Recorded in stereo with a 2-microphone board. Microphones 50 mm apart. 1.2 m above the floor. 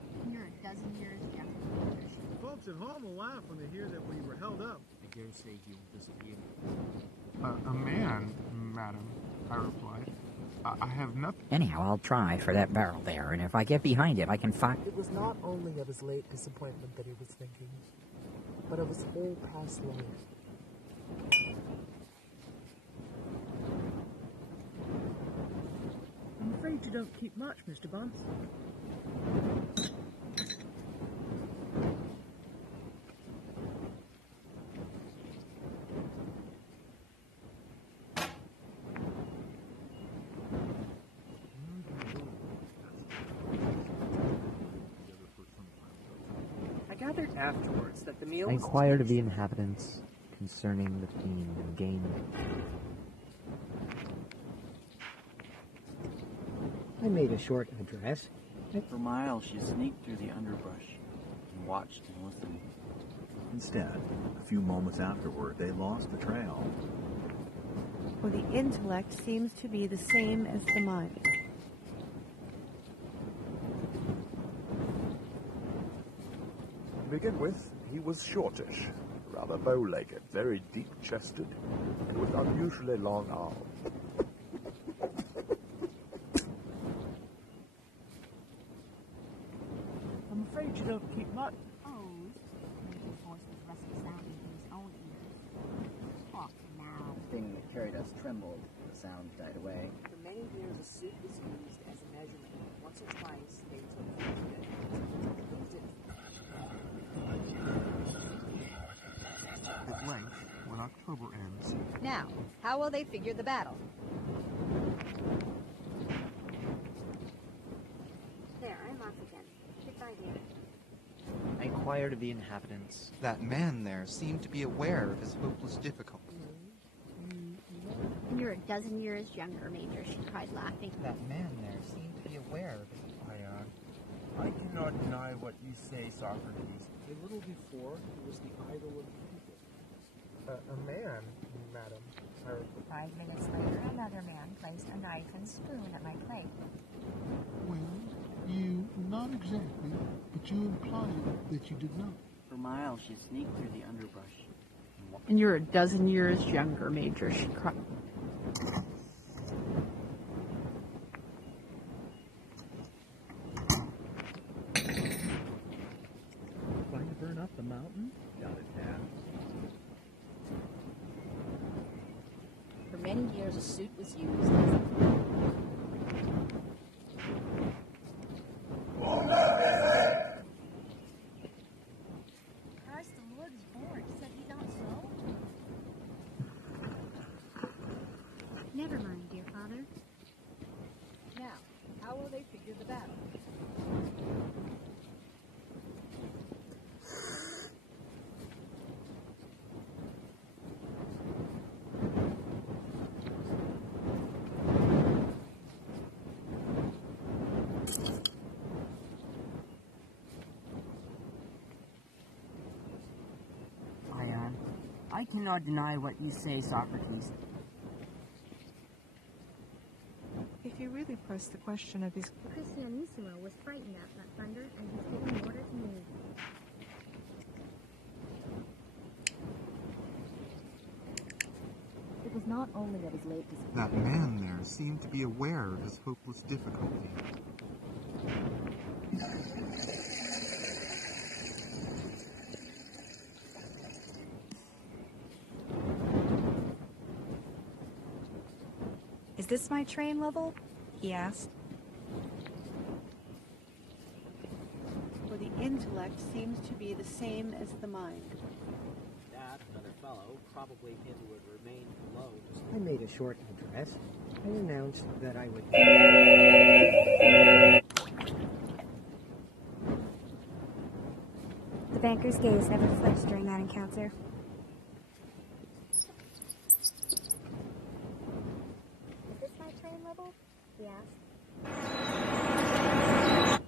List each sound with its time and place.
0.2 s a woman speaking: 70° right (ahead or behind)
2.3 s a man speaking: 60° right (ahead or behind)
5.0 s a man speaking: 50° right (ahead or behind)
7.4 s a man speaking: 35° left (ahead or behind)
11.5 s a man speaking: 50° right (ahead or behind)
14.8 s a woman speaking: 70° right (ahead or behind)
21.3 s dishes clattering: 50° right (ahead or behind)
26.4 s a woman speaking: 50° right (ahead or behind)
29.8 s a rattle: 25° right (ahead or behind)
38.2 s knocking: 10° left (ahead or behind)
41.5 s a man speaking: 60° right (ahead or behind)
46.9 s a man speaking: 65° right (ahead or behind)
48.5 s a man speaking: 65° right (ahead or behind)
52.3 s an explosion: 45° left (ahead or behind)
57.0 s a man speaking: 40° left (ahead or behind)
58.9 s a man speaking: 35° left (ahead or behind)
63.5 s a man speaking: 75° right (ahead or behind)
68.2 s a woman speaking: 40° left (ahead or behind)
70.1 s a microwave: 20° right (ahead or behind)
77.0 s a man speaking: 65° right (ahead or behind)
83.8 s a whoosh: 60° left (ahead or behind)
90.3 s a woman speaking: 55° right (ahead or behind)
91.6 s a woman speaking: 55° left (ahead or behind)
97.2 s a man speaking: 80° left
100.1 s a woman speaking: 65° left (ahead or behind)
106.1 s whispering: 35° right (ahead or behind)
109.9 s a man speaking: 90° right
112.0 s a woman speaking: 15° right (ahead or behind)
118.6 s a woman speaking: 55° right (ahead or behind)
121.6 s a man speaking: 25° left (ahead or behind)
123.2 s a man speaking: 5° left (ahead or behind)
126.3 s a man speaking: 75° right (ahead or behind)
128.3 s a woman speaking: 40° left (ahead or behind)
131.0 s a man speaking: 10° left (ahead or behind)
133.2 s a man speaking: 60° right (ahead or behind)
137.1 s a man speaking: 30° left (ahead or behind)
140.5 s a man speaking: 85° left
142.9 s a woman speaking: 65° left (ahead or behind)
147.6 s a man speaking: centre (ahead or behind)
152.5 s a man speaking: 30° left (ahead or behind)
155.3 s a woman speaking: 45° left (ahead or behind)
158.6 s a door slam: 80° right
164.8 s cutlery clinking: 5° right (ahead or behind)
166.9 s a man speaking: 35° left (ahead or behind)
172.9 s a woman speaking: 15° right (ahead or behind)
179.0 s a shout: 85° right
182.8 s a woman speaking: 10° right (ahead or behind)
186.4 s a zipper: 55° left (ahead or behind)
188.7 s a woman speaking: 30° right (ahead or behind)
191.3 s a woman speaking: 40° left (ahead or behind)
196.7 s a hiss: 80° left
207.9 s keys jangling: 85° left
214.1 s a man speaking: 80° right
220.6 s a woman speaking: 25° right (ahead or behind)
222.4 s a woman speaking: 55° right (ahead or behind)
229.3 s a crack: 15° right (ahead or behind)
232.2 s a woman speaking: 15° left (ahead or behind)
233.7 s a man speaking: 65° right (ahead or behind)
239.1 s a toilet flushing: 85° left
244.5 s a snare drum: 70° left (ahead or behind)
249.4 s a woman speaking: 5° right (ahead or behind)
255.3 s a woman speaking: 10° left (ahead or behind)
259.2 s a man speaking: 40° left (ahead or behind)
262.7 s a man speaking: 55° left (ahead or behind)
265.7 s an alarm: 35° right (ahead or behind)
267.9 s a splash: 10° right (ahead or behind)
271.9 s a woman speaking: 65° left (ahead or behind)
275.9 s a bird: 25° right (ahead or behind)
279.3 s a woman speaking: 65° right (ahead or behind)
281.6 s dripping: 30° left (ahead or behind)